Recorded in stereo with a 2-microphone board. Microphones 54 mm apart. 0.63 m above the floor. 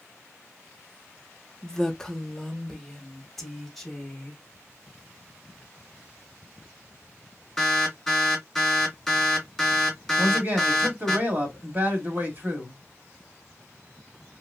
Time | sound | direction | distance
1.6 | a woman speaking | 15° left (ahead or behind) | 0.6 m
7.6 | an alarm | 5° left (ahead or behind) | 2 m
10.2 | a man speaking | 40° right (ahead or behind) | 1.5 m